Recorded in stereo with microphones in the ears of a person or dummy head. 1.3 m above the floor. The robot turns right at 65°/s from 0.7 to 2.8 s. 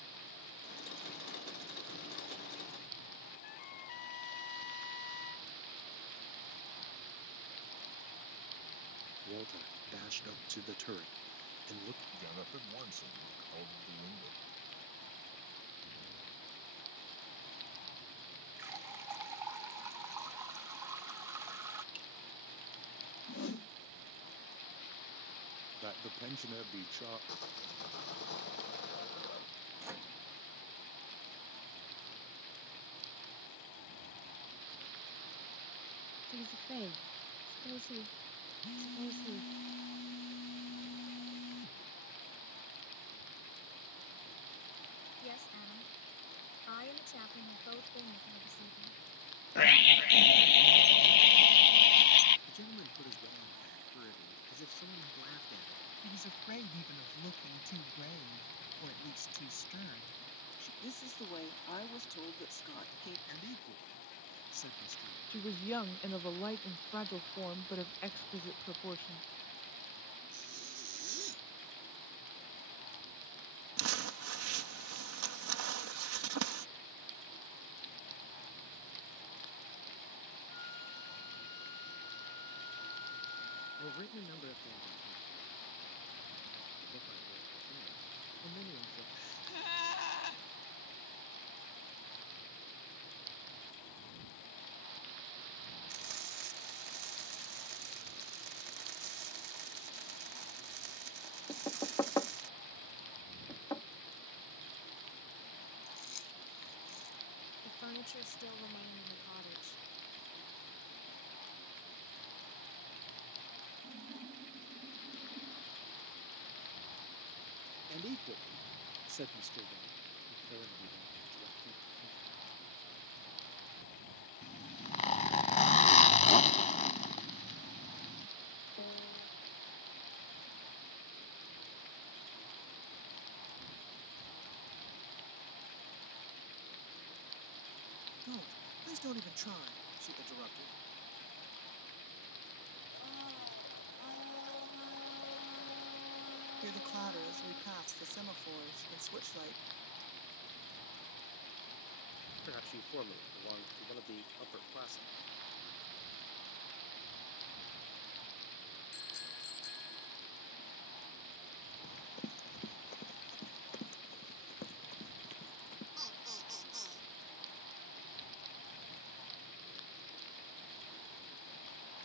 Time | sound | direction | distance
3.4 | a trumpet | 50° left (ahead or behind) | ?
9.2 | a man speaking | 45° right (ahead or behind) | ?
12.1 | a man speaking | 55° right (ahead or behind) | ?
18.6 | a running tap | 15° right (ahead or behind) | ?
21.9 | a clink | 10° right (ahead or behind) | ?
23.3 | a whoosh | 70° left (ahead or behind) | ?
25.8 | a man speaking | 25° right (ahead or behind) | ?
27.3 | sawing | 55° left (ahead or behind) | ?
29.8 | a microwave | 15° right (ahead or behind) | ?
36.3 | a woman speaking | 5° right (ahead or behind) | ?
38.6 | a phone buzzing | 85° left | ?
45.2 | a woman speaking | 50° left (ahead or behind) | ?
49.5 | a scream | 60° left (ahead or behind) | ?
52.5 | a man speaking | 90° left | ?
56.0 | a woman speaking | 45° left (ahead or behind) | ?
60.8 | a woman speaking | 25° left (ahead or behind) | ?
63.3 | a man speaking | 65° left (ahead or behind) | ?
65.3 | a woman speaking | 15° left (ahead or behind) | ?
70.3 | a zipper | 45° right (ahead or behind) | ?
73.8 | crumpling | 85° right | ?
80.5 | a flute | 70° left (ahead or behind) | ?
83.8 | a man speaking | 40° left (ahead or behind) | ?
89.2 | a gasp | 70° left (ahead or behind) | ?
95.9 | frying | 55° right (ahead or behind) | ?
101.5 | knocking | 20° left (ahead or behind) | ?
105.8 | chewing | 65° left (ahead or behind) | ?
107.6 | a woman speaking | 65° left (ahead or behind) | ?
113.8 | a splash | 20° right (ahead or behind) | ?
117.9 | a man speaking | 35° right (ahead or behind) | ?
124.4 | a zipper | 40° left (ahead or behind) | ?
128.8 | a piano | 80° left | ?
138.2 | a man speaking | 75° right (ahead or behind) | ?
142.9 | a blender | 85° left | ?
146.6 | a woman speaking | 80° right | ?
152.5 | a man speaking | 75° left (ahead or behind) | ?
158.9 | a bicycle bell | 85° left | ?
161.8 | running footsteps | 40° left (ahead or behind) | ?
166.0 | laughter | 25° right (ahead or behind) | ?